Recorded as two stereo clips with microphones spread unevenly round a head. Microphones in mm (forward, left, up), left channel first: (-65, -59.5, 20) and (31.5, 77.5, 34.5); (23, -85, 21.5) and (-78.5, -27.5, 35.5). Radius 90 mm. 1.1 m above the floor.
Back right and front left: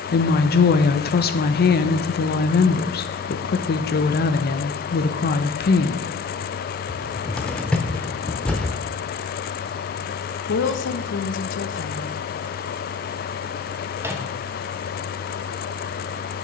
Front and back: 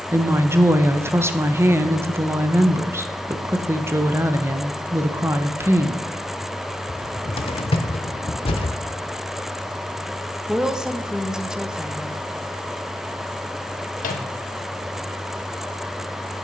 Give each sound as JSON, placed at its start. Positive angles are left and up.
{"t": 0.1, "sound": "a woman speaking", "azimuth_deg": -135, "distance_m": 1.1}
{"t": 6.9, "sound": "a cupboard door", "azimuth_deg": -35, "distance_m": 0.8}
{"t": 10.5, "sound": "a woman speaking", "azimuth_deg": -125, "distance_m": 0.9}
{"t": 14.0, "sound": "a microwave", "azimuth_deg": -25, "distance_m": 1.1}